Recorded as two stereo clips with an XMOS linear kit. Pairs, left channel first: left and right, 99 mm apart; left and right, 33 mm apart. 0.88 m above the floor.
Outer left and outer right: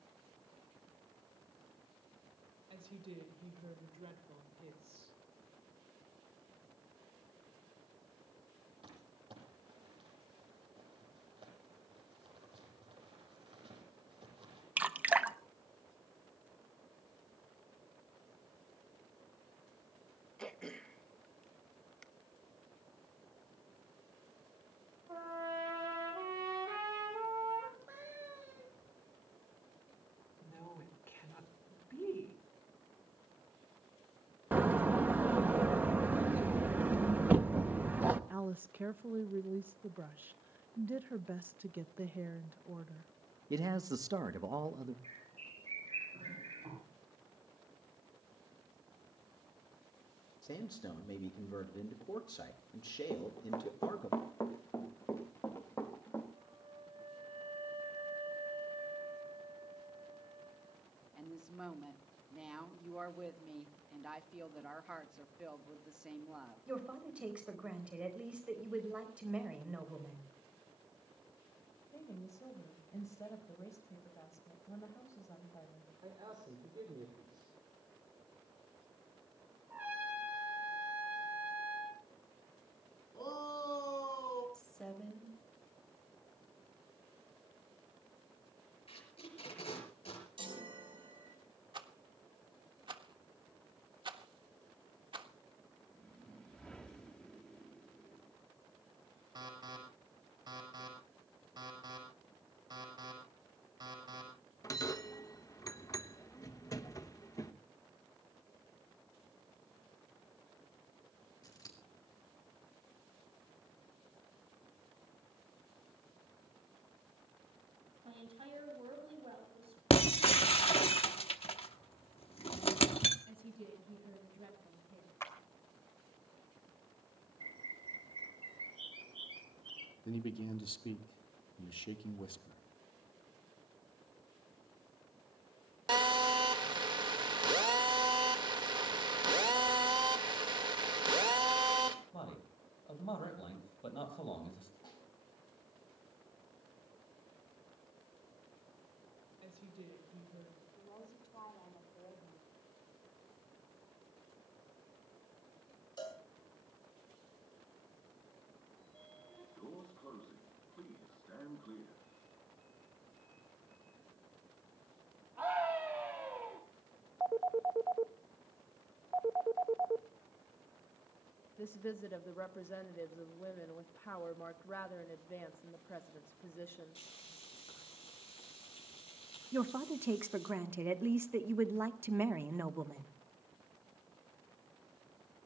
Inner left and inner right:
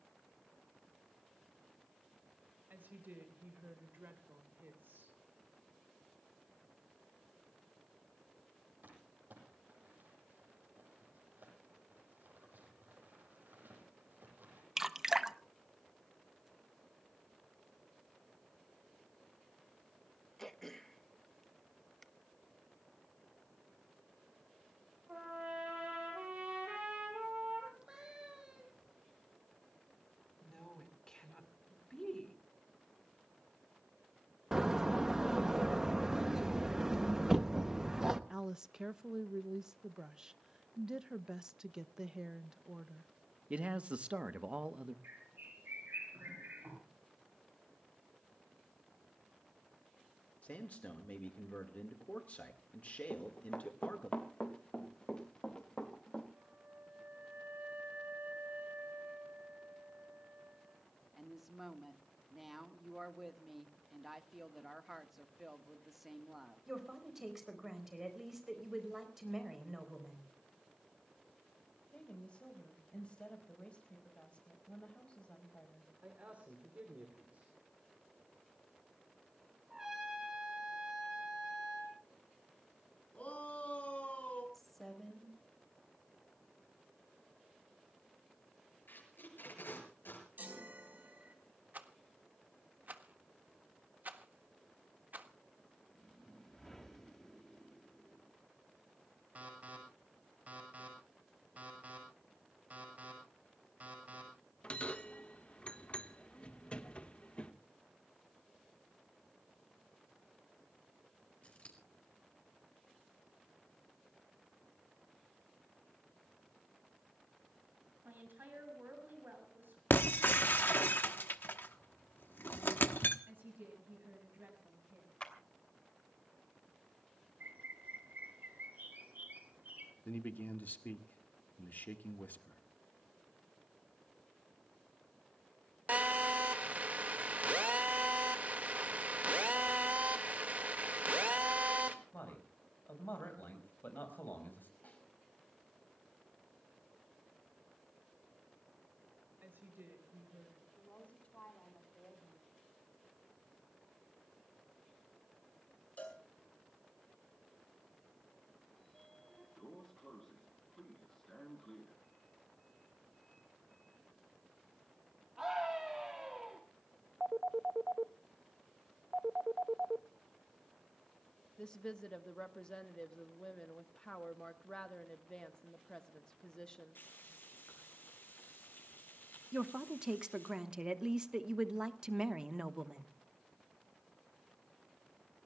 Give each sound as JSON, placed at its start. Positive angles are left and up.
{"t": 2.7, "sound": "a woman speaking", "side_deg": -65, "distance_m": 3.5}
{"t": 8.8, "sound": "crumpling", "side_deg": -65, "distance_m": 9.0}
{"t": 14.8, "sound": "dripping", "side_deg": -15, "distance_m": 0.7}
{"t": 20.4, "sound": "throat clearing", "side_deg": 10, "distance_m": 0.9}
{"t": 25.1, "sound": "a trumpet", "side_deg": -40, "distance_m": 7.5}
{"t": 27.8, "sound": "a cat meowing", "side_deg": -20, "distance_m": 5.0}
{"t": 30.4, "sound": "a woman speaking", "side_deg": 25, "distance_m": 3.5}
{"t": 34.5, "sound": "a door slam", "side_deg": -20, "distance_m": 0.7}
{"t": 38.3, "sound": "a woman speaking", "side_deg": -20, "distance_m": 0.5}
{"t": 43.5, "sound": "a man speaking", "side_deg": -35, "distance_m": 0.9}
{"t": 45.0, "sound": "a bird", "side_deg": -80, "distance_m": 7.5}
{"t": 50.4, "sound": "a man speaking", "side_deg": 45, "distance_m": 1.5}
{"t": 53.1, "sound": "running footsteps", "side_deg": 45, "distance_m": 2.5}
{"t": 56.3, "sound": "a flute", "side_deg": -75, "distance_m": 6.5}
{"t": 61.2, "sound": "a woman speaking", "side_deg": -10, "distance_m": 1.3}
{"t": 66.7, "sound": "a woman speaking", "side_deg": -10, "distance_m": 4.0}
{"t": 71.9, "sound": "a woman speaking", "side_deg": 30, "distance_m": 4.5}
{"t": 76.0, "sound": "a man speaking", "side_deg": -50, "distance_m": 3.0}
{"t": 79.7, "sound": "a trumpet", "side_deg": -20, "distance_m": 8.5}
{"t": 83.1, "sound": "a shout", "side_deg": 40, "distance_m": 9.5}
{"t": 84.5, "sound": "a woman speaking", "side_deg": 10, "distance_m": 4.5}
{"t": 88.9, "sound": "tape being pulled", "side_deg": 75, "distance_m": 7.0}
{"t": 90.4, "sound": "a chime", "side_deg": -55, "distance_m": 4.5}
{"t": 91.7, "sound": "a rattle", "side_deg": -55, "distance_m": 1.5}
{"t": 95.9, "sound": "a whoosh", "side_deg": 5, "distance_m": 2.5}
{"t": 99.3, "sound": "an alarm", "side_deg": -45, "distance_m": 9.0}
{"t": 104.6, "sound": "a bell", "side_deg": 35, "distance_m": 1.1}
{"t": 111.4, "sound": "scissors", "side_deg": 40, "distance_m": 5.0}
{"t": 118.0, "sound": "a woman speaking", "side_deg": -75, "distance_m": 7.5}
{"t": 119.9, "sound": "breaking glass", "side_deg": 75, "distance_m": 1.0}
{"t": 123.3, "sound": "a woman speaking", "side_deg": -70, "distance_m": 5.5}
{"t": 125.2, "sound": "a clap", "side_deg": 25, "distance_m": 3.0}
{"t": 127.4, "sound": "a bird", "side_deg": -70, "distance_m": 2.5}
{"t": 130.1, "sound": "a man speaking", "side_deg": 60, "distance_m": 1.6}
{"t": 135.9, "sound": "a phone buzzing", "side_deg": -50, "distance_m": 1.6}
{"t": 142.1, "sound": "a man speaking", "side_deg": 65, "distance_m": 4.5}
{"t": 144.8, "sound": "a snare drum", "side_deg": 45, "distance_m": 5.5}
{"t": 149.4, "sound": "a woman speaking", "side_deg": -70, "distance_m": 4.0}
{"t": 150.8, "sound": "a woman speaking", "side_deg": 45, "distance_m": 6.5}
{"t": 156.0, "sound": "a cowbell", "side_deg": 45, "distance_m": 7.0}
{"t": 158.8, "sound": "a sliding door", "side_deg": 10, "distance_m": 3.5}
{"t": 165.4, "sound": "a scream", "side_deg": -20, "distance_m": 2.0}
{"t": 167.2, "sound": "a phone ringing", "side_deg": -20, "distance_m": 0.5}
{"t": 171.6, "sound": "a woman speaking", "side_deg": 20, "distance_m": 1.0}
{"t": 176.9, "sound": "frying", "side_deg": 80, "distance_m": 7.5}
{"t": 179.5, "sound": "a woman speaking", "side_deg": -25, "distance_m": 0.9}